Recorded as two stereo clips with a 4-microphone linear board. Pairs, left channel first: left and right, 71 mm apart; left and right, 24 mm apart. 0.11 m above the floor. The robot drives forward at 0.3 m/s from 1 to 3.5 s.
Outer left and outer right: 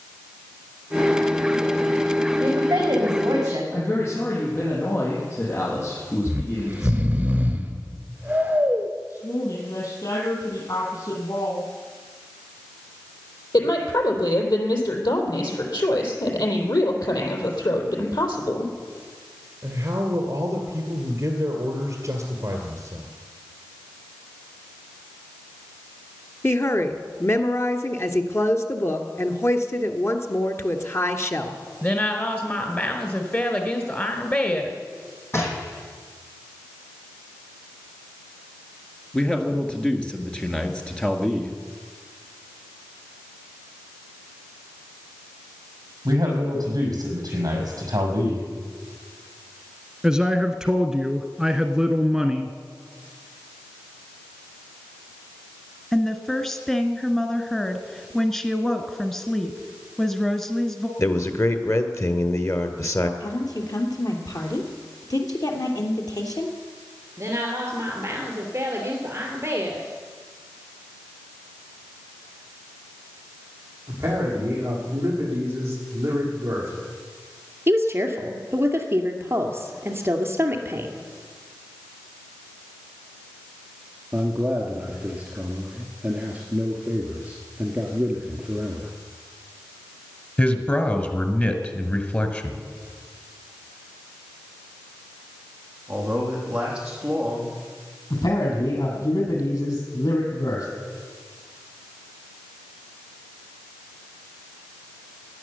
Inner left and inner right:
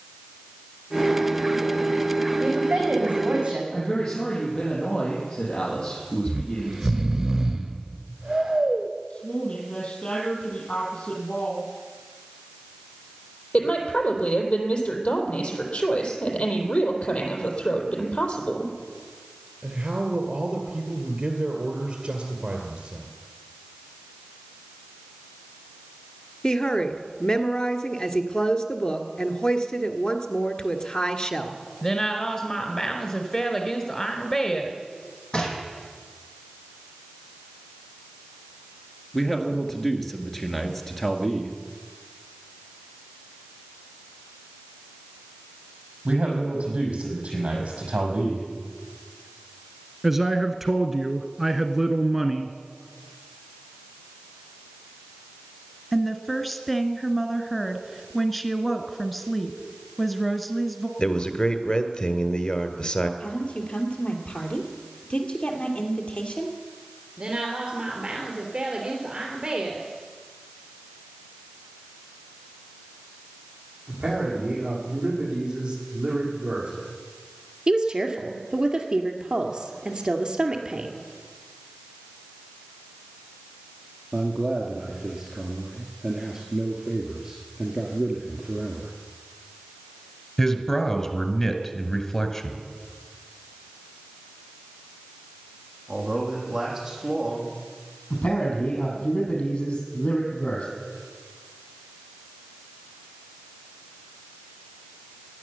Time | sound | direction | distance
2.4 | a woman speaking | 65° right (ahead or behind) | 6.5 m
3.7 | a man speaking | 40° left (ahead or behind) | 4.5 m
6.3 | snoring | 20° right (ahead or behind) | 1.5 m
9.1 | a woman speaking | 65° left (ahead or behind) | 3.5 m
13.5 | a woman speaking | 70° left (ahead or behind) | 3.5 m
19.6 | a man speaking | 45° right (ahead or behind) | 2 m
26.4 | a woman speaking | 40° left (ahead or behind) | 1.4 m
31.8 | a woman speaking | 30° left (ahead or behind) | 1.6 m
35.3 | knocking | 35° left (ahead or behind) | 4 m
39.1 | a man speaking | 15° left (ahead or behind) | 1.7 m
46.0 | a man speaking | 60° right (ahead or behind) | 5.5 m
50.0 | a man speaking | 5° right (ahead or behind) | 1.2 m
55.9 | a woman speaking | 5° left (ahead or behind) | 1.1 m
61.0 | a man speaking | 45° left (ahead or behind) | 1.7 m
63.2 | a woman speaking | 60° left (ahead or behind) | 3 m
67.2 | a woman speaking | 40° right (ahead or behind) | 2.5 m
73.9 | a man speaking | 35° right (ahead or behind) | 7.5 m
77.7 | a woman speaking | 35° right (ahead or behind) | 2.0 m
84.1 | a man speaking | 20° right (ahead or behind) | 2 m
90.4 | a man speaking | 25° left (ahead or behind) | 1.8 m
95.9 | a man speaking | 15° right (ahead or behind) | 5.5 m
98.1 | a man speaking | 65° left (ahead or behind) | 5 m